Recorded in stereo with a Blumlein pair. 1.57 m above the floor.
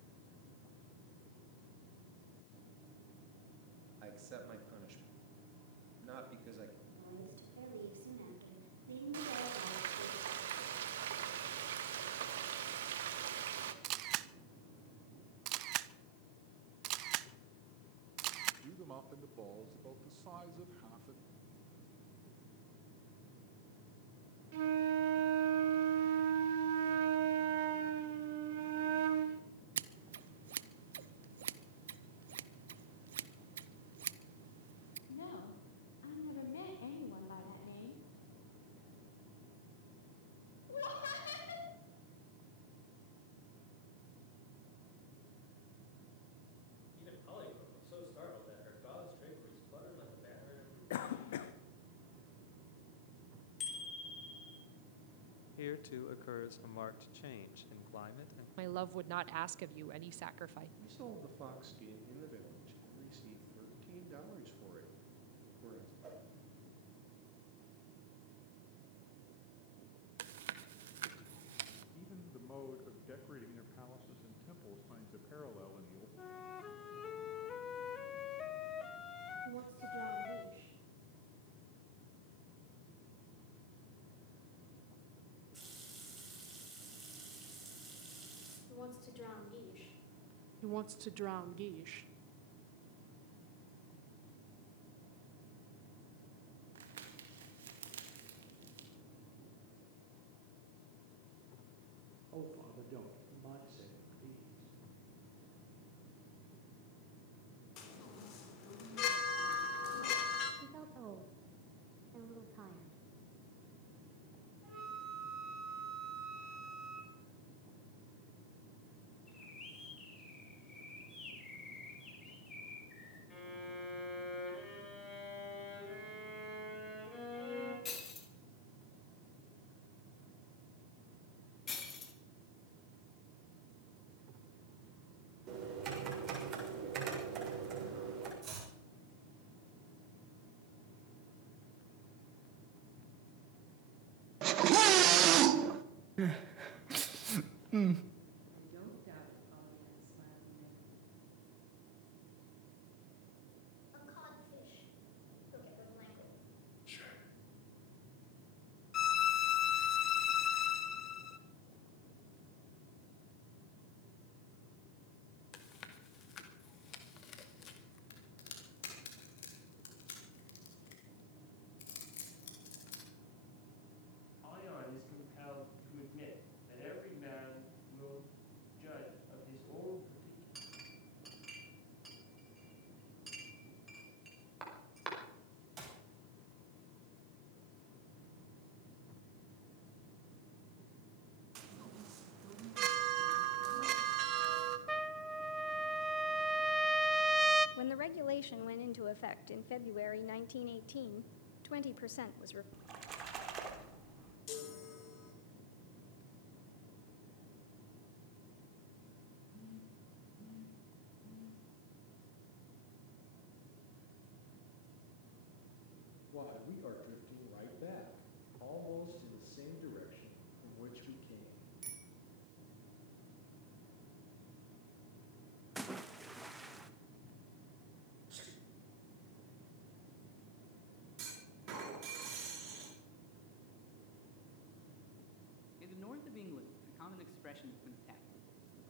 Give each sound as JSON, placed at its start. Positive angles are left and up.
{"t": 4.0, "sound": "a man speaking", "azimuth_deg": -40, "distance_m": 3.5}
{"t": 6.9, "sound": "a woman speaking", "azimuth_deg": -70, "distance_m": 4.5}
{"t": 9.1, "sound": "frying", "azimuth_deg": -60, "distance_m": 1.4}
{"t": 13.8, "sound": "a camera shutter", "azimuth_deg": -40, "distance_m": 0.5}
{"t": 18.6, "sound": "a man speaking", "azimuth_deg": -30, "distance_m": 1.6}
{"t": 24.5, "sound": "a flute", "azimuth_deg": -55, "distance_m": 1.8}
{"t": 29.8, "sound": "scissors", "azimuth_deg": -65, "distance_m": 0.6}
{"t": 35.1, "sound": "a woman speaking", "azimuth_deg": 65, "distance_m": 1.9}
{"t": 40.7, "sound": "laughter", "azimuth_deg": 65, "distance_m": 3.5}
{"t": 47.0, "sound": "a man speaking", "azimuth_deg": 30, "distance_m": 8.5}
{"t": 50.9, "sound": "a cough", "azimuth_deg": 55, "distance_m": 0.9}
{"t": 53.6, "sound": "a bicycle bell", "azimuth_deg": 25, "distance_m": 4.5}
{"t": 55.6, "sound": "a man speaking", "azimuth_deg": 55, "distance_m": 0.8}
{"t": 58.6, "sound": "a woman speaking", "azimuth_deg": -50, "distance_m": 0.6}
{"t": 60.8, "sound": "a man speaking", "azimuth_deg": -35, "distance_m": 3.0}
{"t": 66.0, "sound": "a whoosh", "azimuth_deg": -20, "distance_m": 8.0}
{"t": 70.2, "sound": "chewing", "azimuth_deg": -60, "distance_m": 0.9}
{"t": 71.9, "sound": "a man speaking", "azimuth_deg": 20, "distance_m": 1.6}
{"t": 76.2, "sound": "a flute", "azimuth_deg": 25, "distance_m": 1.0}
{"t": 79.5, "sound": "a woman speaking", "azimuth_deg": -55, "distance_m": 2.5}
{"t": 85.5, "sound": "a running tap", "azimuth_deg": -10, "distance_m": 5.5}
{"t": 88.7, "sound": "a woman speaking", "azimuth_deg": 25, "distance_m": 5.5}
{"t": 90.6, "sound": "a woman speaking", "azimuth_deg": -45, "distance_m": 0.9}
{"t": 96.8, "sound": "crumpling", "azimuth_deg": -60, "distance_m": 2.5}
{"t": 102.3, "sound": "a man speaking", "azimuth_deg": -40, "distance_m": 3.5}
{"t": 107.8, "sound": "a chime", "azimuth_deg": 40, "distance_m": 3.0}
{"t": 110.6, "sound": "a woman speaking", "azimuth_deg": -25, "distance_m": 1.7}
{"t": 114.6, "sound": "a flute", "azimuth_deg": -20, "distance_m": 9.5}
{"t": 119.3, "sound": "a bird", "azimuth_deg": 20, "distance_m": 5.0}
{"t": 123.3, "sound": "a violin", "azimuth_deg": 10, "distance_m": 7.0}
{"t": 127.8, "sound": "breaking glass", "azimuth_deg": 25, "distance_m": 2.5}
{"t": 131.7, "sound": "breaking glass", "azimuth_deg": 25, "distance_m": 2.0}
{"t": 135.5, "sound": "typing on a keyboard", "azimuth_deg": -30, "distance_m": 6.0}
{"t": 138.4, "sound": "chopping", "azimuth_deg": -25, "distance_m": 6.5}
{"t": 144.4, "sound": "a scream", "azimuth_deg": -35, "distance_m": 1.4}
{"t": 146.2, "sound": "crying", "azimuth_deg": -20, "distance_m": 0.9}
{"t": 148.5, "sound": "a woman speaking", "azimuth_deg": -55, "distance_m": 3.5}
{"t": 153.9, "sound": "a woman speaking", "azimuth_deg": 55, "distance_m": 5.5}
{"t": 156.9, "sound": "whispering", "azimuth_deg": 35, "distance_m": 3.5}
{"t": 158.9, "sound": "a violin", "azimuth_deg": 30, "distance_m": 1.2}
{"t": 165.5, "sound": "chewing", "azimuth_deg": 30, "distance_m": 2.0}
{"t": 168.1, "sound": "a crack", "azimuth_deg": 55, "distance_m": 3.5}
{"t": 174.4, "sound": "a man speaking", "azimuth_deg": 30, "distance_m": 9.5}
{"t": 180.6, "sound": "a clink", "azimuth_deg": -5, "distance_m": 5.5}
{"t": 185.8, "sound": "a clap", "azimuth_deg": -20, "distance_m": 8.5}
{"t": 191.6, "sound": "a chime", "azimuth_deg": -35, "distance_m": 1.7}
{"t": 194.9, "sound": "a trumpet", "azimuth_deg": 0, "distance_m": 0.8}
{"t": 197.8, "sound": "a woman speaking", "azimuth_deg": 60, "distance_m": 0.6}
{"t": 202.7, "sound": "a splash", "azimuth_deg": -25, "distance_m": 3.5}
{"t": 204.5, "sound": "a chime", "azimuth_deg": 40, "distance_m": 2.0}
{"t": 209.5, "sound": "a phone buzzing", "azimuth_deg": 10, "distance_m": 3.5}
{"t": 216.3, "sound": "a man speaking", "azimuth_deg": 55, "distance_m": 2.5}
{"t": 221.8, "sound": "a bicycle bell", "azimuth_deg": -25, "distance_m": 2.0}
{"t": 225.8, "sound": "a splash", "azimuth_deg": -5, "distance_m": 1.3}
{"t": 228.3, "sound": "a sneeze", "azimuth_deg": -40, "distance_m": 1.6}
{"t": 231.2, "sound": "a clunk", "azimuth_deg": -35, "distance_m": 7.0}
{"t": 235.8, "sound": "a man speaking", "azimuth_deg": 25, "distance_m": 2.0}